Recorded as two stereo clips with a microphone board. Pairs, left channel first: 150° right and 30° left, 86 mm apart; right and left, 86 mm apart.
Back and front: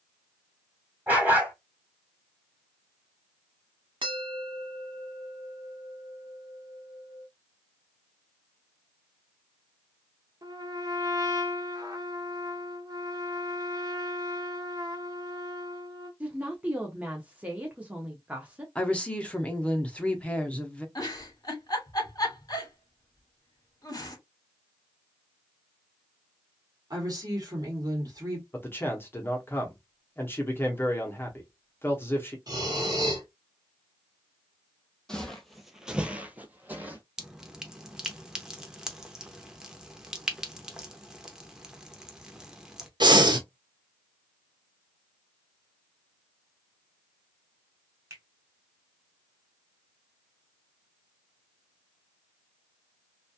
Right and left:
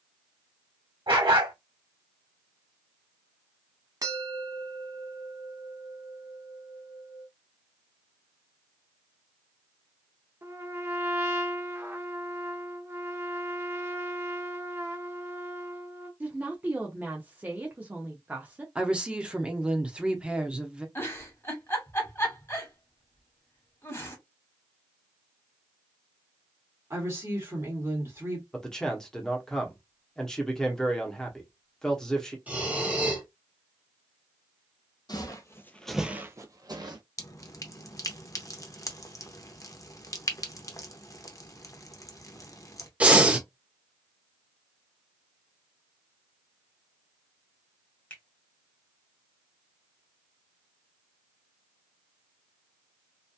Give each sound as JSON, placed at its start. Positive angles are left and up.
{"t": 1.1, "sound": "a dog barking", "azimuth_deg": 100, "distance_m": 1.3}
{"t": 4.0, "sound": "a bell", "azimuth_deg": 50, "distance_m": 1.1}
{"t": 10.4, "sound": "a trumpet", "azimuth_deg": 40, "distance_m": 0.6}
{"t": 16.2, "sound": "a woman speaking", "azimuth_deg": 65, "distance_m": 0.7}
{"t": 18.8, "sound": "a woman speaking", "azimuth_deg": 155, "distance_m": 0.7}
{"t": 20.9, "sound": "a giggle", "azimuth_deg": -135, "distance_m": 1.1}
{"t": 26.9, "sound": "a woman speaking", "azimuth_deg": 40, "distance_m": 1.8}
{"t": 28.5, "sound": "a man speaking", "azimuth_deg": -160, "distance_m": 0.8}
{"t": 32.5, "sound": "breathing", "azimuth_deg": 25, "distance_m": 1.4}
{"t": 35.1, "sound": "footsteps", "azimuth_deg": -70, "distance_m": 0.8}
{"t": 37.2, "sound": "dripping", "azimuth_deg": -50, "distance_m": 0.6}
{"t": 43.0, "sound": "breathing", "azimuth_deg": 15, "distance_m": 0.6}
{"t": 48.1, "sound": "a finger snap", "azimuth_deg": -25, "distance_m": 1.3}